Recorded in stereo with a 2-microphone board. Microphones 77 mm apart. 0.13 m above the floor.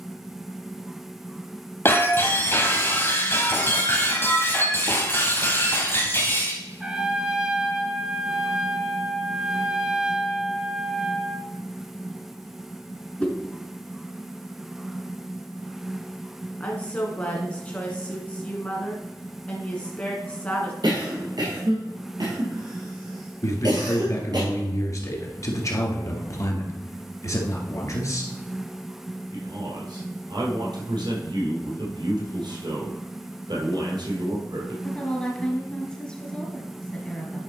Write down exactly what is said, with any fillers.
I'm so glad his choice suits you, Mother, and he is spared the Sabbath. We've been carried back a million years, David, to the childhood of a planet. Is it not wondrous? Because I want to present you with a beautiful stone that will answer your purpose. I thought all that kind of nonsense was over, said Arabella.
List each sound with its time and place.
1.9 s breaking glass: 30° left (ahead or behind), 1.8 m
6.8 s a trumpet: 10° right (ahead or behind), 0.9 m
13.2 s a whoosh: 15° left (ahead or behind), 1.3 m
16.6 s a woman speaking: 15° left (ahead or behind), 1.2 m
20.8 s a cough: 60° right (ahead or behind), 2.5 m
23.4 s a man speaking: 40° left (ahead or behind), 1.9 m
29.3 s a man speaking: 70° right (ahead or behind), 3 m
34.8 s a woman speaking: 15° left (ahead or behind), 1.8 m